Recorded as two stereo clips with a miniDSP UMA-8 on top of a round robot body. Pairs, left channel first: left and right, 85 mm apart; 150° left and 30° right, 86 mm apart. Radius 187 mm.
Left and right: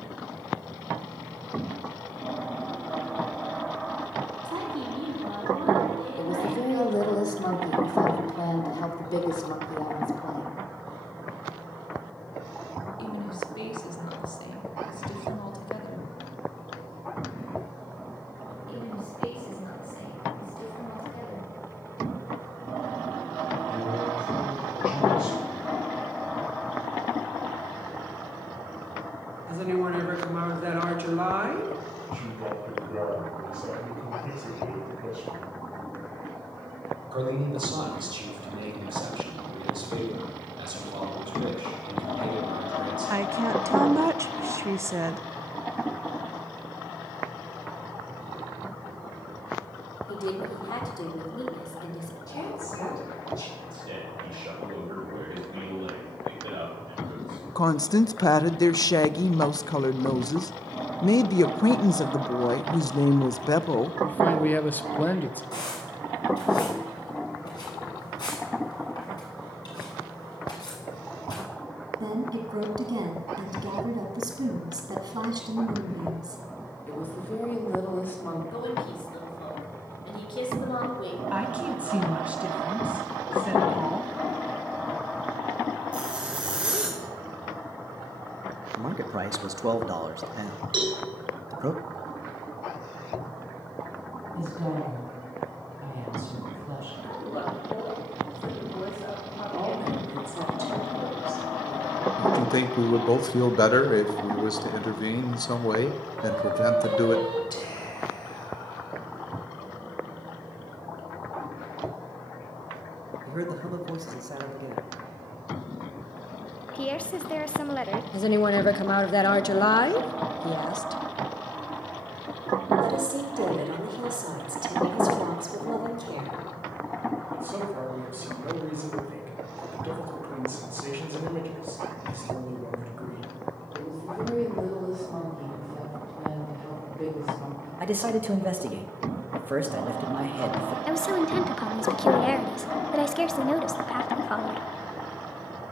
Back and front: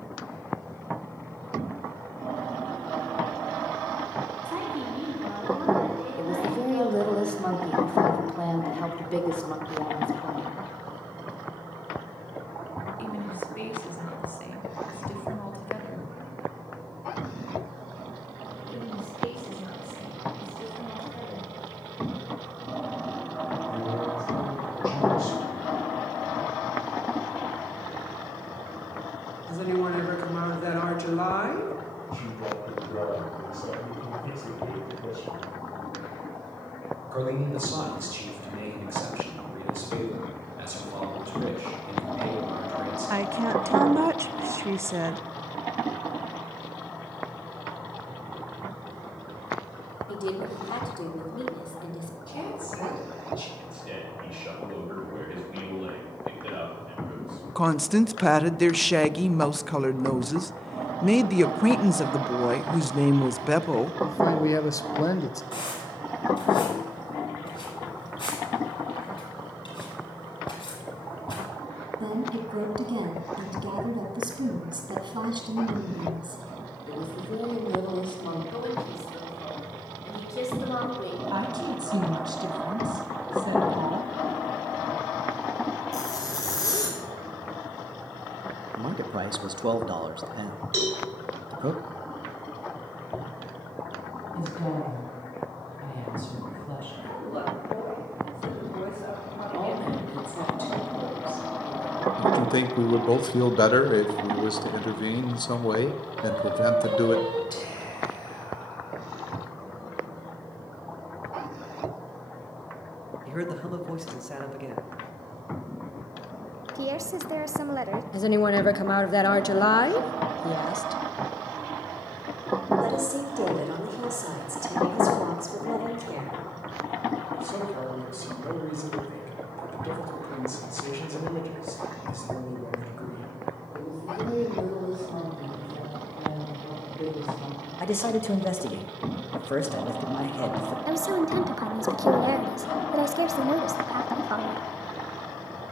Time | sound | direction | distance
4.5 | a woman speaking | 100° right | 2.5 m
6.2 | a woman speaking | 70° left | 1.7 m
13.0 | a woman speaking | 85° left | 2 m
18.7 | a woman speaking | 85° left | 5 m
23.6 | a man speaking | 165° right | 5.5 m
29.5 | a woman speaking | 155° right | 2 m
32.1 | a man speaking | 165° right | 5 m
37.1 | a man speaking | 90° right | 3 m
43.1 | a woman speaking | 60° right | 0.6 m
50.1 | a woman speaking | 125° left | 2 m
52.3 | a woman speaking | 130° left | 7 m
53.6 | a man speaking | 110° right | 3.5 m
57.5 | a woman speaking | 60° left | 0.5 m
64.0 | a man speaking | 145° left | 0.9 m
65.5 | a squeak | 125° left | 1.5 m
72.0 | a woman speaking | 60° right | 2.0 m
76.9 | a woman speaking | 155° left | 2.5 m
78.5 | a woman speaking | 100° left | 3 m
81.3 | a woman speaking | 20° right | 1.3 m
85.9 | a zipper | 165° right | 1.2 m
88.8 | a man speaking | 45° right | 0.8 m
90.7 | a cowbell | 85° right | 3.5 m
94.3 | a woman speaking | 145° right | 6 m
97.0 | a woman speaking | 140° left | 7.5 m
99.5 | a woman speaking | 145° right | 3.5 m
102.2 | a man speaking | 125° left | 0.8 m
106.2 | singing | 65° right | 1.5 m
107.5 | whispering | 120° left | 3.5 m
113.2 | a man speaking | 115° right | 1.5 m
116.8 | a woman speaking | 15° left | 0.6 m
118.1 | a woman speaking | 120° left | 0.6 m
122.8 | a woman speaking | 85° right | 2.5 m
127.3 | a man speaking | 155° right | 3.5 m
133.7 | a woman speaking | straight behind | 3 m
137.8 | a man speaking | 155° right | 1.4 m
140.9 | a woman speaking | 10° left | 0.8 m